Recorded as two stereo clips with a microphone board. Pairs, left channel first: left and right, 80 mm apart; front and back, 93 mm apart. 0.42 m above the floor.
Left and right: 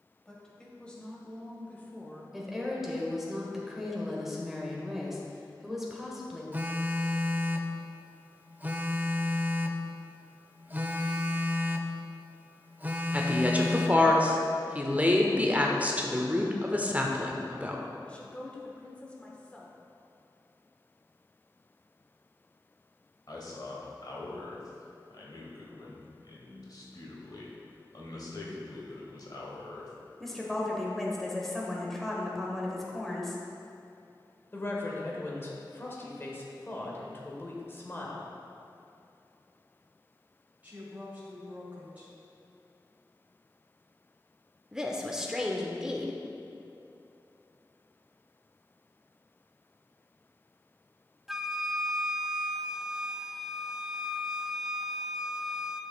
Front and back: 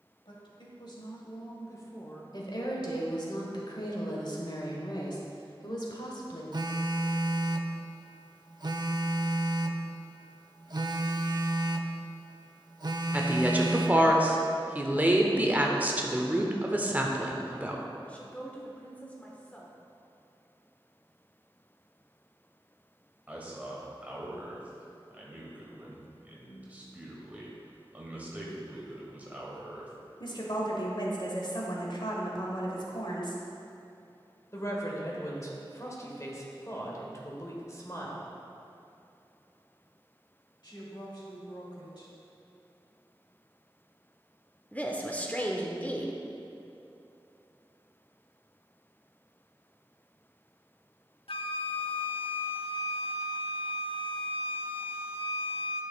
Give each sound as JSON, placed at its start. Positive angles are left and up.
{"t": 0.2, "sound": "a woman speaking", "azimuth_deg": 10, "distance_m": 2.0}
{"t": 2.3, "sound": "a woman speaking", "azimuth_deg": -5, "distance_m": 1.5}
{"t": 6.5, "sound": "a phone buzzing", "azimuth_deg": -150, "distance_m": 0.5}
{"t": 13.1, "sound": "a woman speaking", "azimuth_deg": -130, "distance_m": 0.8}
{"t": 18.0, "sound": "a woman speaking", "azimuth_deg": 40, "distance_m": 0.9}
{"t": 23.3, "sound": "a man speaking", "azimuth_deg": 110, "distance_m": 1.7}
{"t": 30.2, "sound": "a woman speaking", "azimuth_deg": 5, "distance_m": 1.4}
{"t": 34.5, "sound": "a woman speaking", "azimuth_deg": 40, "distance_m": 1.4}
{"t": 40.6, "sound": "a woman speaking", "azimuth_deg": -25, "distance_m": 2.0}
{"t": 44.7, "sound": "a woman speaking", "azimuth_deg": -25, "distance_m": 0.8}
{"t": 51.3, "sound": "a flute", "azimuth_deg": -5, "distance_m": 0.5}